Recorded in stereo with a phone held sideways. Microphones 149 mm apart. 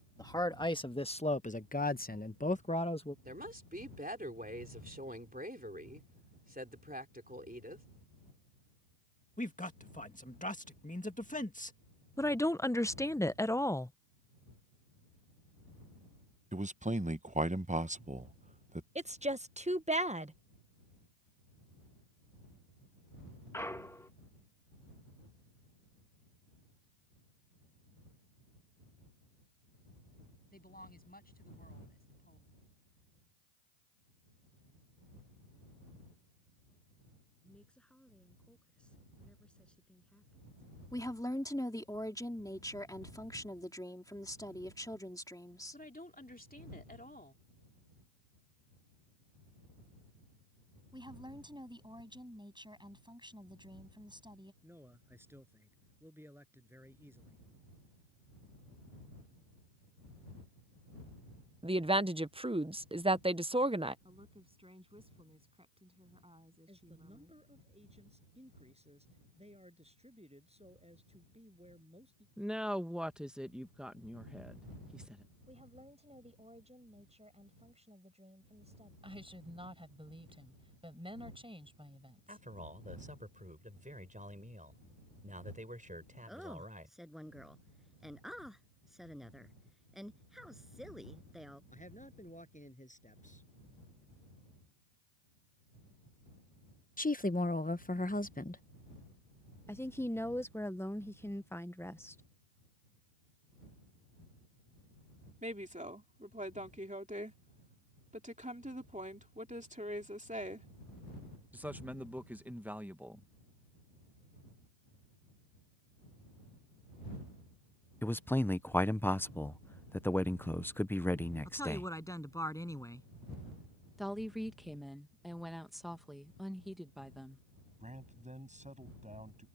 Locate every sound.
0.2 s a man speaking: 25° left (ahead or behind); by 3.1 s 35° left (ahead or behind)
3.2 s a woman speaking: 75° right (ahead or behind)
9.4 s a man speaking: 60° left (ahead or behind)
12.2 s a woman speaking: 20° left (ahead or behind)
16.5 s a man speaking: 55° right (ahead or behind)
18.9 s a woman speaking: 50° right (ahead or behind)
23.5 s a clunk: 20° left (ahead or behind)
30.5 s a woman speaking: 90° left
37.4 s a woman speaking: 5° left (ahead or behind)
40.9 s a woman speaking: 25° left (ahead or behind)
45.7 s a woman speaking: 75° left (ahead or behind)
50.9 s a woman speaking: 30° right (ahead or behind)
54.6 s a man speaking: 15° right (ahead or behind)
61.6 s a woman speaking: 40° right (ahead or behind)
64.0 s a woman speaking: 40° right (ahead or behind)
66.7 s a man speaking: 45° right (ahead or behind)
72.4 s a woman speaking: 5° right (ahead or behind)
75.5 s a woman speaking: 45° right (ahead or behind)
79.0 s a woman speaking: 35° right (ahead or behind)
82.3 s a man speaking: 60° right (ahead or behind)
86.3 s a woman speaking: centre (ahead or behind)
91.7 s a man speaking: 55° left (ahead or behind)
97.0 s a woman speaking: 70° left (ahead or behind)
99.7 s a woman speaking: 15° left (ahead or behind)
105.4 s a woman speaking: 55° right (ahead or behind)
111.5 s a man speaking: 10° right (ahead or behind)
118.0 s a man speaking: 15° left (ahead or behind)
121.5 s a man speaking: 20° left (ahead or behind)
124.0 s a woman speaking: centre (ahead or behind)
127.8 s a man speaking: 55° right (ahead or behind)